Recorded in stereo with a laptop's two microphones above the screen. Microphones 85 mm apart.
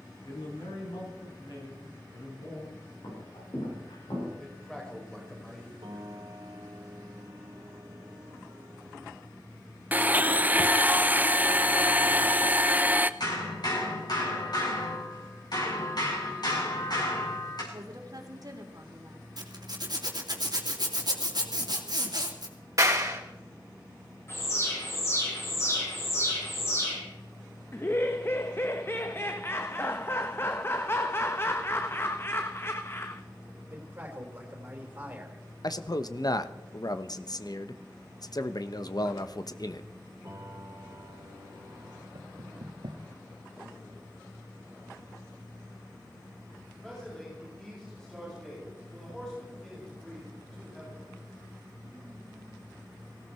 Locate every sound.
0.2 s a man speaking: 85° left, 8.5 m
3.0 s footsteps: 75° left (ahead or behind), 10 m
4.4 s a man speaking: 10° left (ahead or behind), 4 m
5.8 s a piano: 85° right, 2 m
9.9 s a blender: 20° right (ahead or behind), 0.6 m
13.2 s hammering: 60° left (ahead or behind), 7.5 m
17.7 s a woman speaking: 50° right (ahead or behind), 3 m
19.4 s a zipper: 55° right (ahead or behind), 2.5 m
22.8 s a clap: 40° right (ahead or behind), 3 m
24.3 s an alarm: 35° left (ahead or behind), 8 m
27.7 s laughter: 30° left (ahead or behind), 0.9 m
33.7 s a man speaking: 20° right (ahead or behind), 3.5 m
35.6 s a man speaking: 55° left (ahead or behind), 1.0 m
40.2 s a piano: 40° right (ahead or behind), 4.5 m
42.1 s knocking: 80° right, 1.3 m
46.8 s a man speaking: 5° left (ahead or behind), 8 m